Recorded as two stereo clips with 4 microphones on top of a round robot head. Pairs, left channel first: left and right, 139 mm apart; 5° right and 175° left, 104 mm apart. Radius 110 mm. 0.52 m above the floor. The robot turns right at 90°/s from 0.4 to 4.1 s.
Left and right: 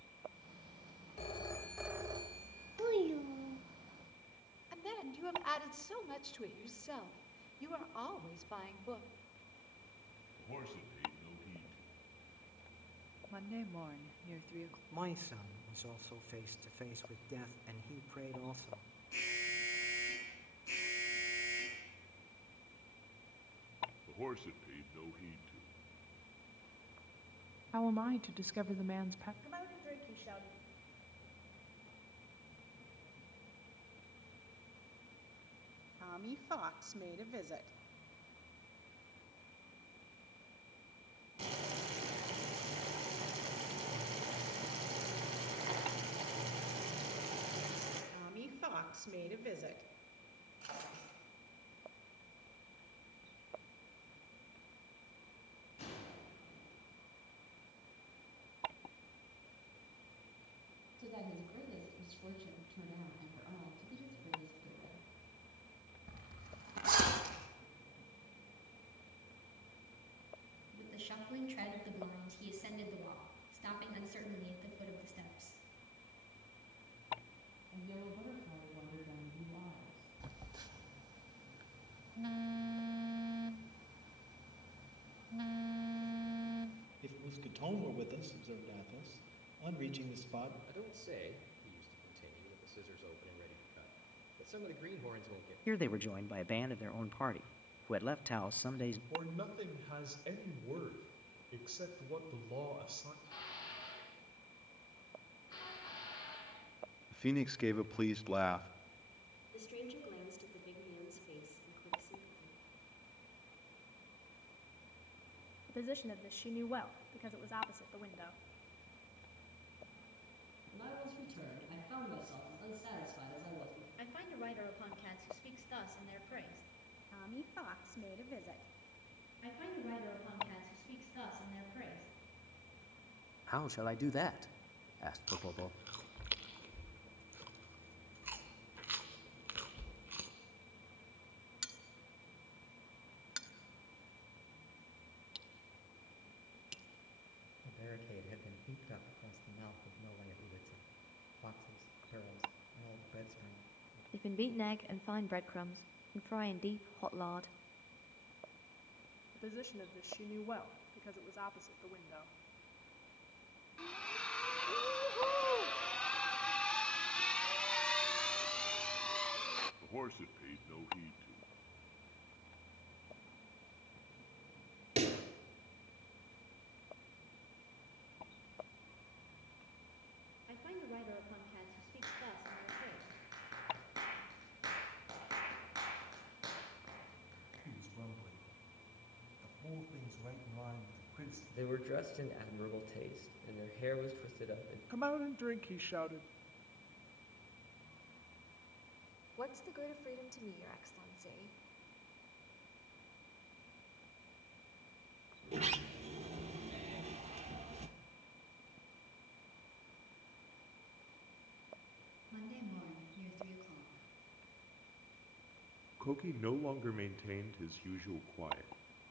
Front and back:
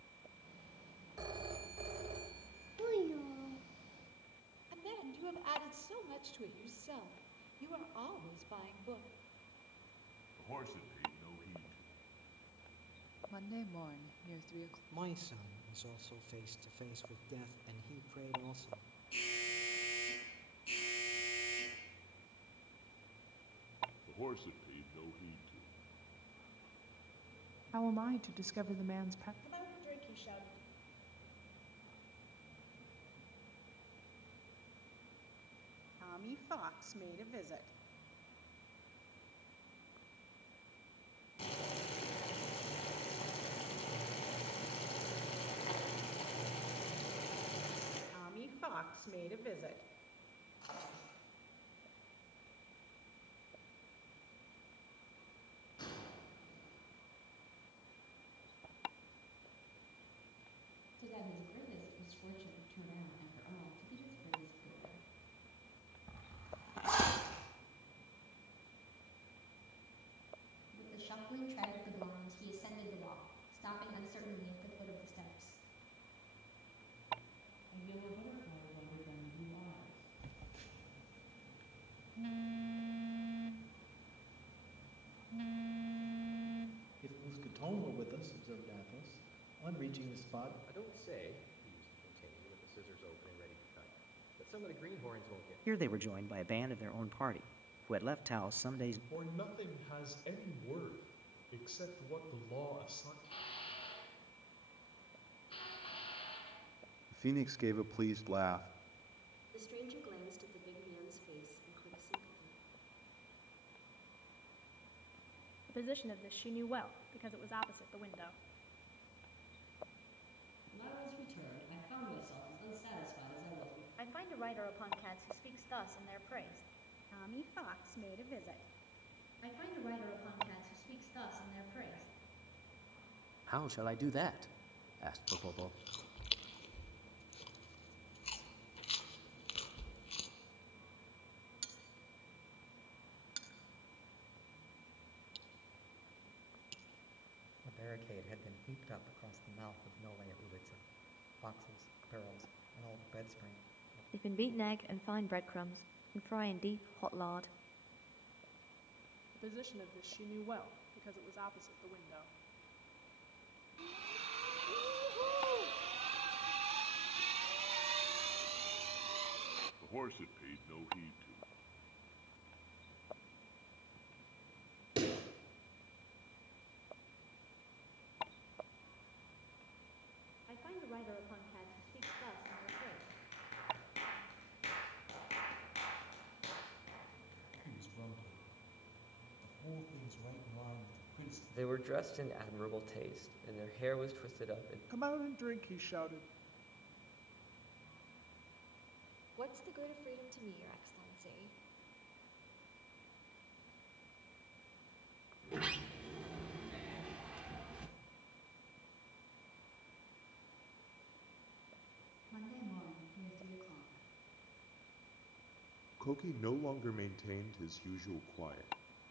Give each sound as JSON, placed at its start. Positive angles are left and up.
{"t": 1.2, "sound": "a phone ringing", "azimuth_deg": 125, "distance_m": 2.0}
{"t": 2.8, "sound": "a child speaking", "azimuth_deg": -155, "distance_m": 0.9}
{"t": 4.7, "sound": "a woman speaking", "azimuth_deg": 175, "distance_m": 2.0}
{"t": 10.4, "sound": "a man speaking", "azimuth_deg": 55, "distance_m": 3.5}
{"t": 13.3, "sound": "a woman speaking", "azimuth_deg": -20, "distance_m": 1.0}
{"t": 14.9, "sound": "a man speaking", "azimuth_deg": -165, "distance_m": 1.5}
{"t": 19.1, "sound": "an alarm", "azimuth_deg": 20, "distance_m": 8.5}
{"t": 24.1, "sound": "a man speaking", "azimuth_deg": -10, "distance_m": 1.1}
{"t": 27.7, "sound": "a woman speaking", "azimuth_deg": -150, "distance_m": 1.2}
{"t": 29.4, "sound": "a woman speaking", "azimuth_deg": -15, "distance_m": 2.5}
{"t": 36.0, "sound": "a woman speaking", "azimuth_deg": -140, "distance_m": 1.4}
{"t": 41.4, "sound": "boiling", "azimuth_deg": -40, "distance_m": 3.5}
{"t": 48.1, "sound": "a woman speaking", "azimuth_deg": -80, "distance_m": 2.5}
{"t": 50.6, "sound": "a drawer", "azimuth_deg": -60, "distance_m": 4.5}
{"t": 55.8, "sound": "a gunshot", "azimuth_deg": 40, "distance_m": 4.0}
{"t": 61.0, "sound": "a woman speaking", "azimuth_deg": -35, "distance_m": 5.5}
{"t": 66.1, "sound": "a zipper", "azimuth_deg": -85, "distance_m": 8.5}
{"t": 70.7, "sound": "a woman speaking", "azimuth_deg": -65, "distance_m": 6.0}
{"t": 77.7, "sound": "a woman speaking", "azimuth_deg": -30, "distance_m": 3.5}
{"t": 80.2, "sound": "a phone buzzing", "azimuth_deg": -150, "distance_m": 0.8}
{"t": 87.0, "sound": "a man speaking", "azimuth_deg": -115, "distance_m": 3.5}
{"t": 90.7, "sound": "a man speaking", "azimuth_deg": -75, "distance_m": 1.9}
{"t": 95.7, "sound": "a man speaking", "azimuth_deg": 150, "distance_m": 0.8}
{"t": 99.1, "sound": "a man speaking", "azimuth_deg": -40, "distance_m": 3.0}
{"t": 103.2, "sound": "dishes clattering", "azimuth_deg": 25, "distance_m": 4.0}
{"t": 107.1, "sound": "a man speaking", "azimuth_deg": 170, "distance_m": 1.0}
{"t": 109.5, "sound": "a woman speaking", "azimuth_deg": 130, "distance_m": 6.0}
{"t": 115.7, "sound": "a woman speaking", "azimuth_deg": 40, "distance_m": 1.3}
{"t": 120.7, "sound": "a man speaking", "azimuth_deg": -35, "distance_m": 5.5}
{"t": 124.0, "sound": "a woman speaking", "azimuth_deg": 60, "distance_m": 2.5}
{"t": 127.1, "sound": "a woman speaking", "azimuth_deg": 35, "distance_m": 1.4}
{"t": 129.4, "sound": "a woman speaking", "azimuth_deg": 50, "distance_m": 9.0}
{"t": 133.5, "sound": "a man speaking", "azimuth_deg": 145, "distance_m": 1.1}
{"t": 135.3, "sound": "chewing", "azimuth_deg": -15, "distance_m": 1.3}
{"t": 141.6, "sound": "a bell", "azimuth_deg": -175, "distance_m": 2.0}
{"t": 147.6, "sound": "a man speaking", "azimuth_deg": 85, "distance_m": 3.0}
{"t": 154.1, "sound": "a woman speaking", "azimuth_deg": 35, "distance_m": 0.7}
{"t": 159.3, "sound": "a woman speaking", "azimuth_deg": 150, "distance_m": 1.6}
{"t": 163.8, "sound": "a splash", "azimuth_deg": 175, "distance_m": 0.6}
{"t": 169.8, "sound": "a man speaking", "azimuth_deg": 40, "distance_m": 1.2}
{"t": 175.0, "sound": "a pop", "azimuth_deg": -125, "distance_m": 3.5}
{"t": 180.5, "sound": "a woman speaking", "azimuth_deg": -85, "distance_m": 2.0}
{"t": 182.0, "sound": "a clap", "azimuth_deg": -25, "distance_m": 7.0}
{"t": 187.7, "sound": "a man speaking", "azimuth_deg": -15, "distance_m": 4.0}
{"t": 191.5, "sound": "a man speaking", "azimuth_deg": 90, "distance_m": 2.5}
{"t": 194.9, "sound": "a woman speaking", "azimuth_deg": -150, "distance_m": 1.1}
{"t": 199.4, "sound": "a woman speaking", "azimuth_deg": 155, "distance_m": 2.0}
{"t": 205.4, "sound": "a sliding door", "azimuth_deg": -105, "distance_m": 1.7}
{"t": 212.3, "sound": "a woman speaking", "azimuth_deg": -70, "distance_m": 6.0}
{"t": 216.0, "sound": "a man speaking", "azimuth_deg": -20, "distance_m": 1.2}